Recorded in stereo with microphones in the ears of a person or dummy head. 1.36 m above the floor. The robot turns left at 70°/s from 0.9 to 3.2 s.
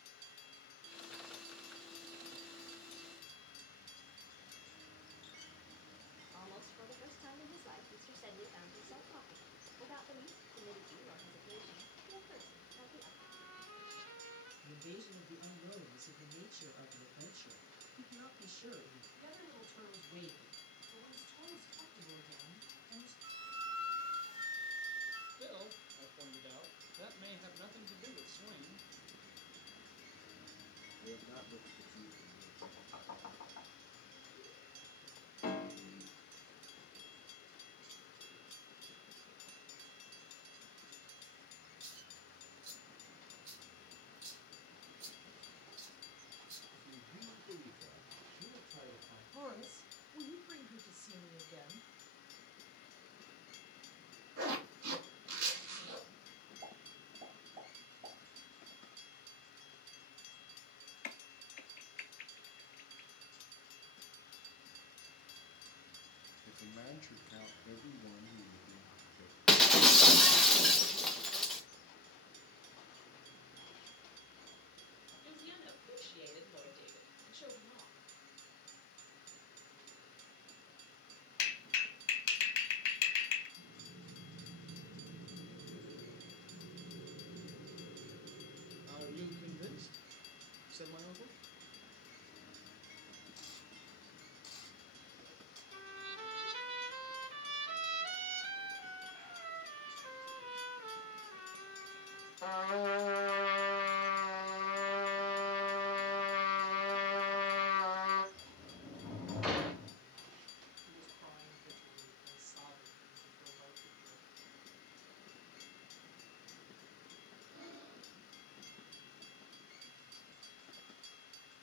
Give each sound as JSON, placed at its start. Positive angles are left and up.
{"t": 6.3, "sound": "a woman speaking", "side_deg": -5, "distance_m": 0.8}
{"t": 13.2, "sound": "a trumpet", "side_deg": -80, "distance_m": 1.5}
{"t": 14.6, "sound": "a man speaking", "side_deg": -85, "distance_m": 2.0}
{"t": 19.1, "sound": "a woman speaking", "side_deg": -40, "distance_m": 2.5}
{"t": 23.2, "sound": "a flute", "side_deg": -25, "distance_m": 2.5}
{"t": 25.4, "sound": "a man speaking", "side_deg": -20, "distance_m": 0.8}
{"t": 31.0, "sound": "a man speaking", "side_deg": 75, "distance_m": 1.5}
{"t": 32.6, "sound": "knocking", "side_deg": 65, "distance_m": 1.5}
{"t": 35.4, "sound": "a piano", "side_deg": 45, "distance_m": 0.9}
{"t": 41.8, "sound": "a dropped coin", "side_deg": -45, "distance_m": 1.8}
{"t": 46.7, "sound": "a man speaking", "side_deg": -40, "distance_m": 2.5}
{"t": 49.3, "sound": "a woman speaking", "side_deg": 0, "distance_m": 0.9}
{"t": 54.4, "sound": "a zipper", "side_deg": -65, "distance_m": 2.0}
{"t": 56.6, "sound": "a pop", "side_deg": -25, "distance_m": 2.0}
{"t": 61.0, "sound": "a crack", "side_deg": 40, "distance_m": 0.6}
{"t": 66.5, "sound": "a man speaking", "side_deg": 65, "distance_m": 0.8}
{"t": 69.5, "sound": "breaking glass", "side_deg": 0, "distance_m": 0.8}
{"t": 75.2, "sound": "a woman speaking", "side_deg": 20, "distance_m": 1.5}
{"t": 81.4, "sound": "a clap", "side_deg": 75, "distance_m": 2.0}
{"t": 83.6, "sound": "breathing", "side_deg": -65, "distance_m": 1.8}
{"t": 88.9, "sound": "a man speaking", "side_deg": -35, "distance_m": 1.1}
{"t": 93.3, "sound": "a camera shutter", "side_deg": 25, "distance_m": 3.0}
{"t": 95.7, "sound": "a trumpet", "side_deg": -40, "distance_m": 2.0}
{"t": 102.4, "sound": "a trumpet", "side_deg": 30, "distance_m": 1.1}
{"t": 108.3, "sound": "a sliding door", "side_deg": 0, "distance_m": 1.3}
{"t": 110.9, "sound": "a woman speaking", "side_deg": -55, "distance_m": 1.2}
{"t": 117.5, "sound": "breathing", "side_deg": -85, "distance_m": 1.0}